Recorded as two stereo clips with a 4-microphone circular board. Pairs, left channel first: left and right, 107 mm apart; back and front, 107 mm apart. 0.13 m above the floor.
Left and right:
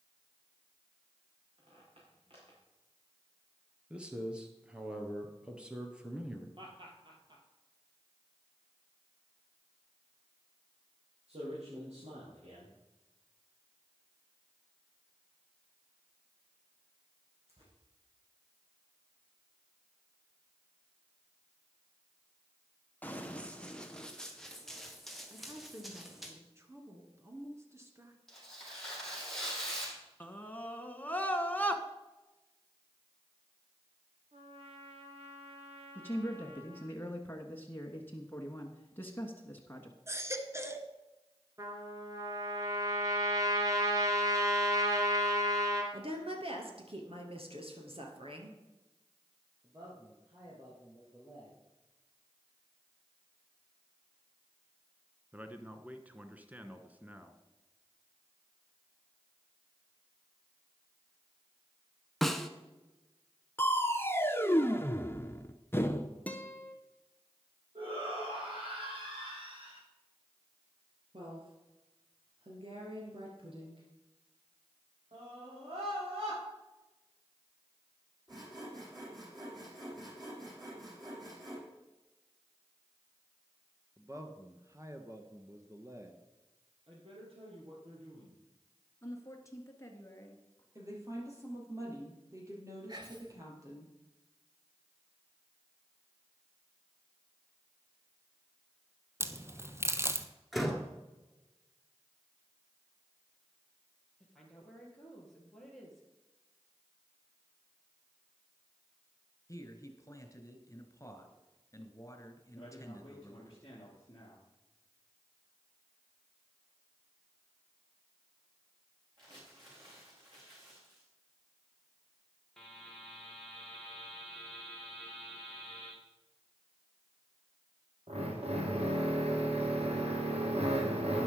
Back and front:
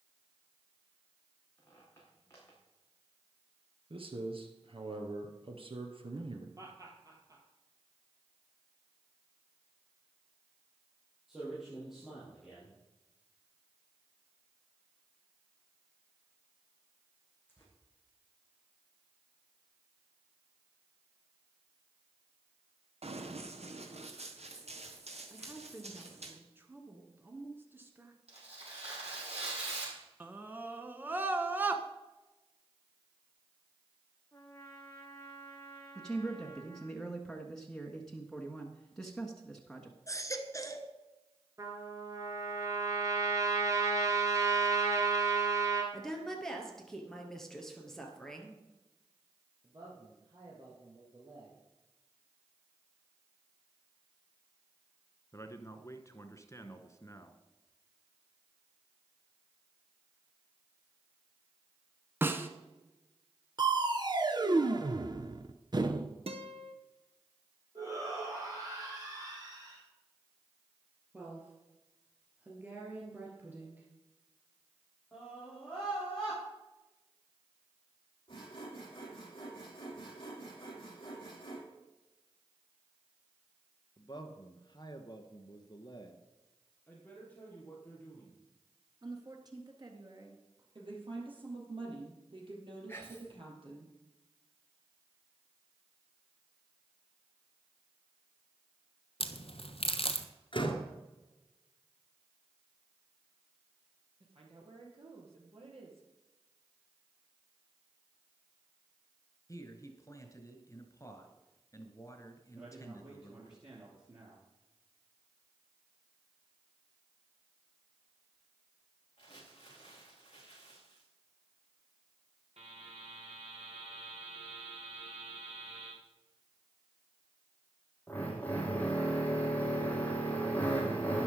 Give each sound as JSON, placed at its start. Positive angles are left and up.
{"t": 1.6, "sound": "a squeak", "azimuth_deg": -115, "distance_m": 5.5}
{"t": 3.9, "sound": "a man speaking", "azimuth_deg": -10, "distance_m": 2.0}
{"t": 6.6, "sound": "laughter", "azimuth_deg": -55, "distance_m": 3.5}
{"t": 11.3, "sound": "a man speaking", "azimuth_deg": -85, "distance_m": 4.5}
{"t": 17.5, "sound": "tearing paper", "azimuth_deg": -110, "distance_m": 6.0}
{"t": 23.0, "sound": "running footsteps", "azimuth_deg": 15, "distance_m": 1.5}
{"t": 25.3, "sound": "a woman speaking", "azimuth_deg": -50, "distance_m": 1.8}
{"t": 28.3, "sound": "tearing paper", "azimuth_deg": 0, "distance_m": 6.0}
{"t": 30.2, "sound": "a scream", "azimuth_deg": 40, "distance_m": 1.2}
{"t": 34.3, "sound": "a trumpet", "azimuth_deg": -115, "distance_m": 2.5}
{"t": 36.0, "sound": "a man speaking", "azimuth_deg": 105, "distance_m": 1.3}
{"t": 40.1, "sound": "a baby crying", "azimuth_deg": -140, "distance_m": 1.1}
{"t": 41.6, "sound": "a trumpet", "azimuth_deg": -45, "distance_m": 2.5}
{"t": 45.9, "sound": "a woman speaking", "azimuth_deg": -95, "distance_m": 2.5}
{"t": 49.6, "sound": "a man speaking", "azimuth_deg": -40, "distance_m": 4.5}
{"t": 55.3, "sound": "a man speaking", "azimuth_deg": -155, "distance_m": 1.2}
{"t": 62.2, "sound": "a snare drum", "azimuth_deg": 5, "distance_m": 1.0}
{"t": 63.6, "sound": "crushing", "azimuth_deg": 30, "distance_m": 0.9}
{"t": 66.3, "sound": "a guitar", "azimuth_deg": 15, "distance_m": 1.3}
{"t": 67.8, "sound": "a shout", "azimuth_deg": -55, "distance_m": 5.5}
{"t": 71.1, "sound": "a woman speaking", "azimuth_deg": -70, "distance_m": 3.0}
{"t": 75.1, "sound": "a scream", "azimuth_deg": -100, "distance_m": 6.0}
{"t": 78.3, "sound": "sawing", "azimuth_deg": -140, "distance_m": 7.0}
{"t": 84.0, "sound": "a man speaking", "azimuth_deg": -145, "distance_m": 1.6}
{"t": 86.9, "sound": "a man speaking", "azimuth_deg": -110, "distance_m": 3.5}
{"t": 89.0, "sound": "a woman speaking", "azimuth_deg": 35, "distance_m": 2.0}
{"t": 90.8, "sound": "a woman speaking", "azimuth_deg": -30, "distance_m": 4.0}
{"t": 92.9, "sound": "whispering", "azimuth_deg": -120, "distance_m": 2.5}
{"t": 99.2, "sound": "a crack", "azimuth_deg": -155, "distance_m": 1.0}
{"t": 100.5, "sound": "a door slam", "azimuth_deg": 180, "distance_m": 1.7}
{"t": 104.2, "sound": "a woman speaking", "azimuth_deg": 5, "distance_m": 3.5}
{"t": 109.5, "sound": "a man speaking", "azimuth_deg": 135, "distance_m": 1.7}
{"t": 112.5, "sound": "a man speaking", "azimuth_deg": 40, "distance_m": 2.5}
{"t": 119.2, "sound": "crumpling", "azimuth_deg": -135, "distance_m": 6.0}
{"t": 122.6, "sound": "a buzzer", "azimuth_deg": 5, "distance_m": 3.5}
{"t": 128.1, "sound": "a drill", "azimuth_deg": -105, "distance_m": 2.5}